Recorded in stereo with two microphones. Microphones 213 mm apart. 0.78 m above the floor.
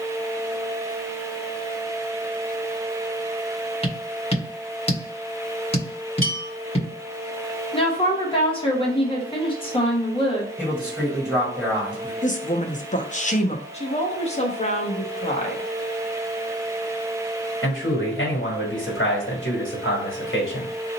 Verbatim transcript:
Now, Farmer Bowser, when he had finished sawing the wood, people discreetly dropped their eyes. This woman has brought shame on. She rolled herself round with pride. And truly, anyone would be surprised at Judas upon this occasion.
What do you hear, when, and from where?
3.8 s tapping: 25° left (ahead or behind), 1.2 m
6.2 s a bell: 60° right (ahead or behind), 1.0 m
7.7 s a woman speaking: 25° left (ahead or behind), 0.9 m
10.6 s a man speaking: 5° right (ahead or behind), 1.9 m
12.2 s a woman speaking: 35° left (ahead or behind), 0.5 m
13.7 s a woman speaking: 30° left (ahead or behind), 0.9 m
17.6 s a man speaking: 60° left (ahead or behind), 1.6 m